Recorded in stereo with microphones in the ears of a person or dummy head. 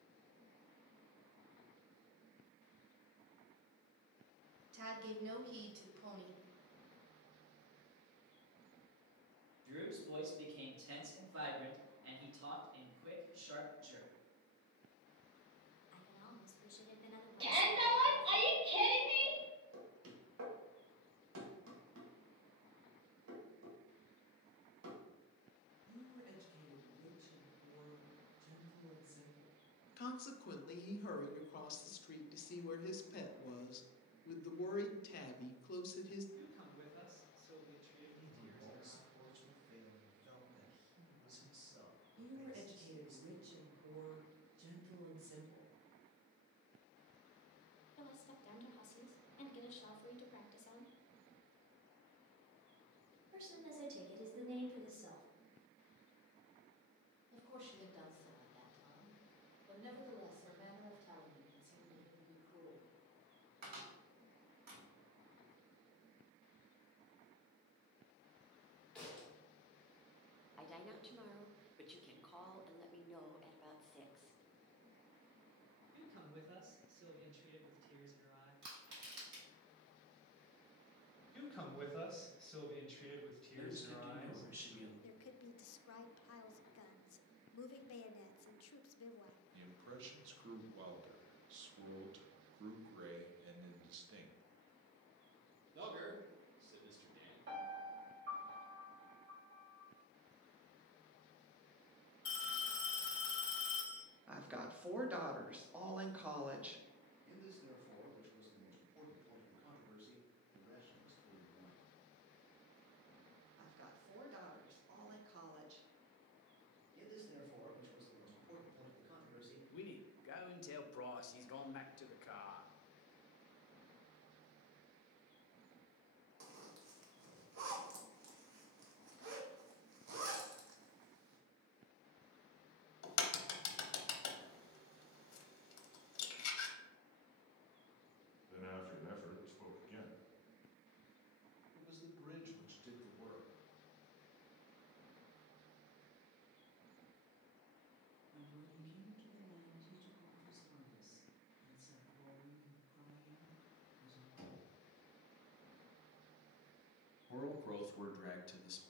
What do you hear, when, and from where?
4.7 s a woman speaking: 55° right (ahead or behind), 1.2 m
9.7 s a man speaking: 70° right (ahead or behind), 2 m
15.9 s a woman speaking: 45° left (ahead or behind), 0.6 m
17.4 s a shout: 30° right (ahead or behind), 1.7 m
19.7 s knocking: 80° right, 1.4 m
25.9 s a woman speaking: 50° right (ahead or behind), 1.4 m
30.0 s a woman speaking: 50° left (ahead or behind), 0.7 m
36.4 s a man speaking: 70° right (ahead or behind), 1.4 m
38.0 s a man speaking: 60° right (ahead or behind), 1.6 m
42.2 s a woman speaking: 85° right, 1.0 m
48.0 s a woman speaking: 40° left (ahead or behind), 0.9 m
53.3 s a woman speaking: 75° right (ahead or behind), 2 m
57.3 s a woman speaking: 40° right (ahead or behind), 2 m
63.6 s a cupboard door: 50° right (ahead or behind), 1.0 m
69.0 s a thud: centre (ahead or behind), 1.8 m
70.6 s a woman speaking: 5° left (ahead or behind), 0.6 m
75.9 s a man speaking: 70° right (ahead or behind), 1.8 m
78.6 s crushing: 65° right (ahead or behind), 2.5 m
81.3 s a man speaking: 5° left (ahead or behind), 1.2 m
83.5 s a man speaking: 15° right (ahead or behind), 1.6 m
85.0 s a woman speaking: 75° left (ahead or behind), 0.5 m
89.5 s a man speaking: 70° right (ahead or behind), 0.8 m
95.8 s a man speaking: 55° right (ahead or behind), 1.1 m
97.5 s a piano: 60° right (ahead or behind), 1.7 m
102.2 s a phone ringing: 20° left (ahead or behind), 1.6 m
104.3 s a woman speaking: 10° right (ahead or behind), 0.6 m
107.2 s a man speaking: 15° right (ahead or behind), 2 m
113.6 s a woman speaking: 75° right (ahead or behind), 1.2 m
117.0 s a man speaking: 30° right (ahead or behind), 2 m
119.7 s a man speaking: 70° left (ahead or behind), 0.5 m
126.4 s a zipper: 60° right (ahead or behind), 0.7 m
133.0 s a crack: 75° left (ahead or behind), 0.8 m
138.5 s a man speaking: 5° left (ahead or behind), 1.3 m
141.8 s a man speaking: 15° right (ahead or behind), 1.3 m
148.3 s a woman speaking: 25° right (ahead or behind), 1.0 m
154.4 s knocking: 20° right (ahead or behind), 2.5 m
157.3 s a man speaking: 65° left (ahead or behind), 1.0 m